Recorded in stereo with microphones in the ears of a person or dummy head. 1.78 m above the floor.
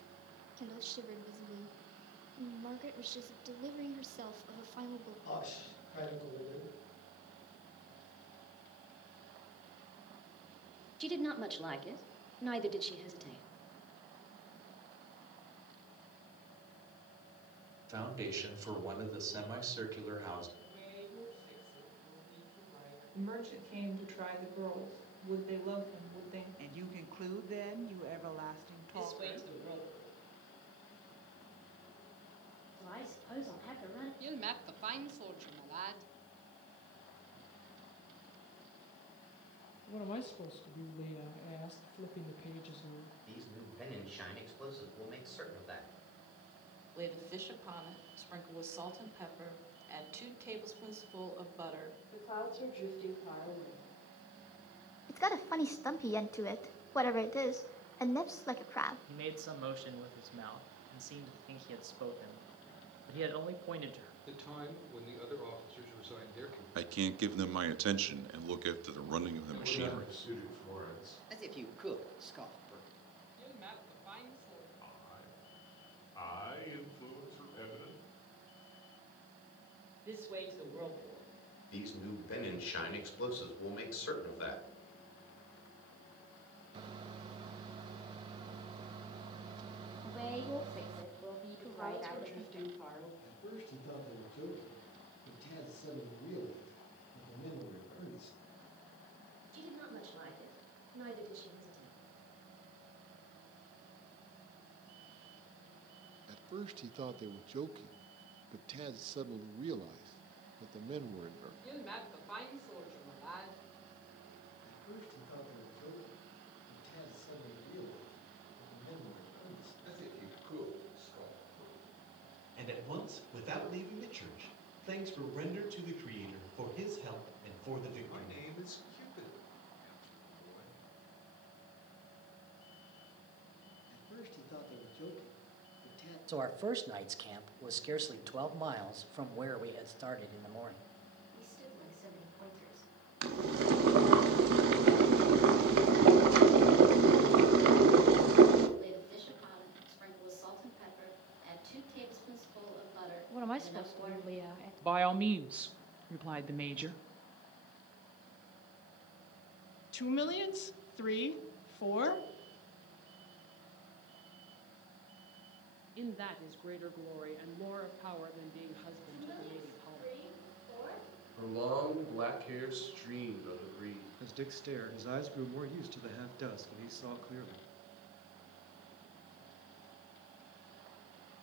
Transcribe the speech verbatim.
Kendall shivered visibly. Margaret was just delivering herself of a final book. Hush, cried Uncle Wiggily. She did not much like it. Neither did she hesitate. Foundation for one of the semicircular houses. The merchant came to try the girls. Would they love him? Would they? And you conclude then, you everlasting talker. This way to the road. Well, I suppose I'll have to run. You'll make a fine fortune, my lad. What am I supposed to do, Leah? I asked, flipping the pages over. These new Venom Shine explosives will make certain of that. Lay the fish upon it, sprinkle with salt and pepper, add two tablespoonsful of butter. The clouds are drifting far away. It's got a funny stumpy end to it, whatever it is, and nips like a crab. He made some motion with his mouth and seemed to think he had spoken, but he had only pointed to her. The time when the other officers resigned their commitment. I can't give them my attention and look after the running of the machinery. Suited for it. As if you could, scoffed Burke. You'll map the fine for I, I influence her evidence. This way to the whirlpool. These new Venom Shine explosives will make certain of that. The way you'll fix it will be to write out drifting far away. At first he thought they were joking, but Tad suddenly realized that the men were in earnest. She did not much like it. Neither did she hesitate. At first he thought they were joking, but Tad suddenly realized that the men were in earnest. You'll make the fine soldier, my lad. At first he thought they were joking, but Tad suddenly realized that the men were in earnest. As if you could, scoffed. And at once, without leaving the church, thanks were rendered to the Creator for his help and for the victory. My name is Cupid, answered the boy. At first he thought they were joking. So our first night's camp was scarcely twelve miles from where we had started in the morning. We stood like so many pointers. Lay the fish upon it, sprinkle with salt and pepper, add two tablespoonsful of butter. What am I supposed to do, Leah? By all means, replied the major. Two millions? Three? Four? In that is greater glory and more of power than being husband to the lady Polly. Her long black hair streamed on the breeze. As Dick stared, his eyes grew more used to the half-dusk, and he saw clearly.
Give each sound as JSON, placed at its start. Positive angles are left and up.
{"t": 0.6, "sound": "a woman speaking", "side_deg": -45, "distance_m": 0.9}
{"t": 5.2, "sound": "a man speaking", "side_deg": 65, "distance_m": 4.0}
{"t": 11.0, "sound": "a woman speaking", "side_deg": 0, "distance_m": 1.2}
{"t": 17.9, "sound": "a man speaking", "side_deg": -20, "distance_m": 3.5}
{"t": 20.6, "sound": "a woman speaking", "side_deg": -30, "distance_m": 5.5}
{"t": 23.1, "sound": "a woman speaking", "side_deg": -40, "distance_m": 2.0}
{"t": 26.6, "sound": "a woman speaking", "side_deg": -45, "distance_m": 0.8}
{"t": 28.9, "sound": "a man speaking", "side_deg": -50, "distance_m": 4.5}
{"t": 32.8, "sound": "a woman speaking", "side_deg": 10, "distance_m": 1.4}
{"t": 34.2, "sound": "a woman speaking", "side_deg": -45, "distance_m": 1.2}
{"t": 39.9, "sound": "a woman speaking", "side_deg": 35, "distance_m": 0.7}
{"t": 43.3, "sound": "a man speaking", "side_deg": 0, "distance_m": 3.0}
{"t": 47.0, "sound": "a woman speaking", "side_deg": -15, "distance_m": 1.9}
{"t": 52.1, "sound": "a woman speaking", "side_deg": 30, "distance_m": 5.0}
{"t": 55.1, "sound": "a woman speaking", "side_deg": 15, "distance_m": 0.5}
{"t": 59.1, "sound": "a man speaking", "side_deg": -70, "distance_m": 0.7}
{"t": 64.3, "sound": "a man speaking", "side_deg": -5, "distance_m": 1.8}
{"t": 66.8, "sound": "a man speaking", "side_deg": -80, "distance_m": 0.7}
{"t": 69.5, "sound": "a man speaking", "side_deg": 20, "distance_m": 4.5}
{"t": 71.3, "sound": "a man speaking", "side_deg": 0, "distance_m": 1.1}
{"t": 73.4, "sound": "a woman speaking", "side_deg": -5, "distance_m": 3.5}
{"t": 74.8, "sound": "a man speaking", "side_deg": 20, "distance_m": 2.5}
{"t": 80.0, "sound": "a man speaking", "side_deg": -10, "distance_m": 2.5}
{"t": 81.7, "sound": "a man speaking", "side_deg": 80, "distance_m": 2.5}
{"t": 86.7, "sound": "a microwave", "side_deg": -30, "distance_m": 0.6}
{"t": 90.0, "sound": "a woman speaking", "side_deg": 0, "distance_m": 0.9}
{"t": 91.6, "sound": "a woman speaking", "side_deg": 0, "distance_m": 2.0}
{"t": 93.2, "sound": "a man speaking", "side_deg": 60, "distance_m": 3.5}
{"t": 99.5, "sound": "a woman speaking", "side_deg": -75, "distance_m": 3.5}
{"t": 106.3, "sound": "a man speaking", "side_deg": -35, "distance_m": 0.5}
{"t": 111.6, "sound": "a woman speaking", "side_deg": 5, "distance_m": 3.0}
{"t": 114.7, "sound": "a man speaking", "side_deg": 70, "distance_m": 2.5}
{"t": 119.8, "sound": "a man speaking", "side_deg": -55, "distance_m": 4.5}
{"t": 122.6, "sound": "a man speaking", "side_deg": -45, "distance_m": 3.0}
{"t": 128.1, "sound": "a man speaking", "side_deg": 70, "distance_m": 1.9}
{"t": 133.9, "sound": "a man speaking", "side_deg": 60, "distance_m": 1.5}
{"t": 136.3, "sound": "a man speaking", "side_deg": -25, "distance_m": 0.9}
{"t": 141.3, "sound": "a woman speaking", "side_deg": -50, "distance_m": 5.5}
{"t": 143.2, "sound": "boiling", "side_deg": -50, "distance_m": 0.8}
{"t": 148.8, "sound": "a woman speaking", "side_deg": -55, "distance_m": 4.0}
{"t": 153.3, "sound": "a woman speaking", "side_deg": -5, "distance_m": 0.6}
{"t": 154.8, "sound": "a woman speaking", "side_deg": -10, "distance_m": 0.5}
{"t": 159.9, "sound": "a woman speaking", "side_deg": 65, "distance_m": 0.8}
{"t": 166.0, "sound": "a woman speaking", "side_deg": -30, "distance_m": 0.5}
{"t": 169.1, "sound": "a woman speaking", "side_deg": -70, "distance_m": 3.5}
{"t": 171.4, "sound": "a man speaking", "side_deg": -85, "distance_m": 3.0}
{"t": 174.2, "sound": "a man speaking", "side_deg": -55, "distance_m": 0.8}